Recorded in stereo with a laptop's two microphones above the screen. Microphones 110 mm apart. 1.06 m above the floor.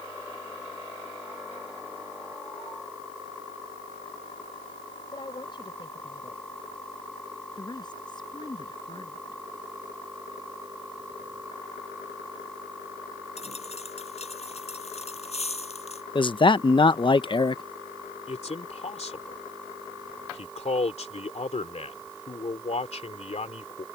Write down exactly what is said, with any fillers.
But I want you to think about it. The rest, splendid hardware. Is that not like Eric? It's impossible. He called to the other men who were watching the unequal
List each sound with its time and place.
5.1 s a woman speaking: 50° left (ahead or behind)
7.6 s a woman speaking: 45° left (ahead or behind)
13.4 s a dropped coin: 75° left (ahead or behind)
16.1 s a man speaking: 50° left (ahead or behind)
18.3 s a man speaking: 85° left